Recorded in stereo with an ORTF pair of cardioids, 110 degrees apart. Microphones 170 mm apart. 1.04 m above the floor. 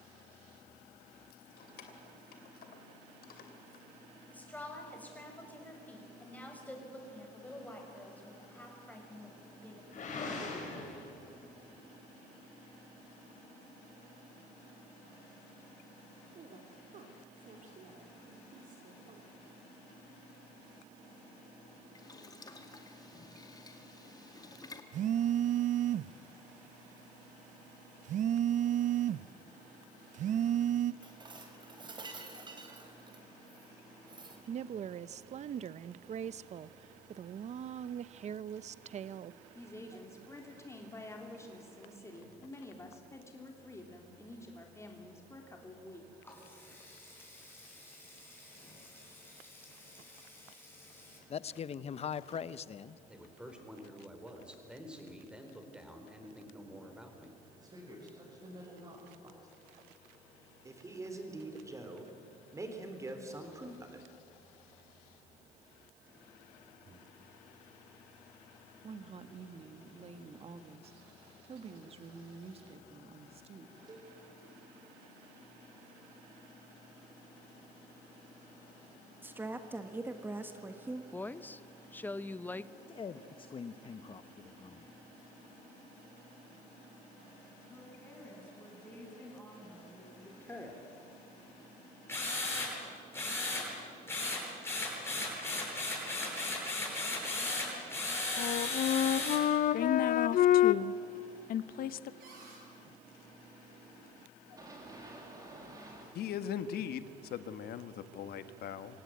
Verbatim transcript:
Estralla had scrambled to her feet and now stood looking at the little white girls with a half-frightened look. Nibbler is slender and graceful, with a long, hairless tail. These agents were entertained by abolitionists in the city, and many of us had two or three of them in each of our families for a couple of weeks. That's giving him high praise, then. They would first wonder who I was, then see me, then look down, and think no more about me. His fingers touch the metal knob. If he is indeed Joe, make him give some proof of it. One hot evening, late in August, Toby was reading the newspaper on the stoop. Strapped on either breast were huge... Boys, shall you like... Ed, exclaimed Pencroft with a groan. Her parents were gazing on her with Bring that off too, and place the... He is indeed, said the man with a polite bow.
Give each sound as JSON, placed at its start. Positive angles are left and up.
{"t": 1.3, "sound": "keys jangling", "azimuth_deg": 65, "distance_m": 2.5}
{"t": 4.3, "sound": "a woman speaking", "azimuth_deg": 10, "distance_m": 6.0}
{"t": 9.9, "sound": "a whoosh", "azimuth_deg": 45, "distance_m": 5.0}
{"t": 16.4, "sound": "a woman speaking", "azimuth_deg": -50, "distance_m": 2.5}
{"t": 21.9, "sound": "boiling", "azimuth_deg": 25, "distance_m": 2.5}
{"t": 24.9, "sound": "a phone buzzing", "azimuth_deg": -50, "distance_m": 0.5}
{"t": 31.0, "sound": "dishes clattering", "azimuth_deg": -25, "distance_m": 3.5}
{"t": 34.5, "sound": "a woman speaking", "azimuth_deg": -45, "distance_m": 0.8}
{"t": 39.5, "sound": "a woman speaking", "azimuth_deg": 15, "distance_m": 3.5}
{"t": 46.2, "sound": "a running tap", "azimuth_deg": 10, "distance_m": 6.0}
{"t": 51.3, "sound": "a man speaking", "azimuth_deg": 40, "distance_m": 0.8}
{"t": 53.1, "sound": "a man speaking", "azimuth_deg": -5, "distance_m": 4.5}
{"t": 57.6, "sound": "a woman speaking", "azimuth_deg": -25, "distance_m": 6.0}
{"t": 60.6, "sound": "a man speaking", "azimuth_deg": -20, "distance_m": 4.0}
{"t": 66.8, "sound": "breathing", "azimuth_deg": -30, "distance_m": 3.0}
{"t": 68.8, "sound": "a woman speaking", "azimuth_deg": -40, "distance_m": 1.9}
{"t": 73.9, "sound": "a cowbell", "azimuth_deg": -25, "distance_m": 4.5}
{"t": 79.2, "sound": "a woman speaking", "azimuth_deg": -10, "distance_m": 1.5}
{"t": 81.1, "sound": "a woman speaking", "azimuth_deg": 10, "distance_m": 0.7}
{"t": 82.9, "sound": "a man speaking", "azimuth_deg": 30, "distance_m": 0.8}
{"t": 87.7, "sound": "a woman speaking", "azimuth_deg": 10, "distance_m": 9.0}
{"t": 90.4, "sound": "a man speaking", "azimuth_deg": 15, "distance_m": 2.5}
{"t": 92.1, "sound": "a drill", "azimuth_deg": 15, "distance_m": 9.5}
{"t": 98.4, "sound": "a flute", "azimuth_deg": 55, "distance_m": 0.7}
{"t": 99.7, "sound": "a woman speaking", "azimuth_deg": 60, "distance_m": 0.8}
{"t": 102.2, "sound": "a cupboard door", "azimuth_deg": -60, "distance_m": 8.0}
{"t": 104.6, "sound": "running footsteps", "azimuth_deg": -20, "distance_m": 8.0}
{"t": 106.2, "sound": "a man speaking", "azimuth_deg": 70, "distance_m": 1.3}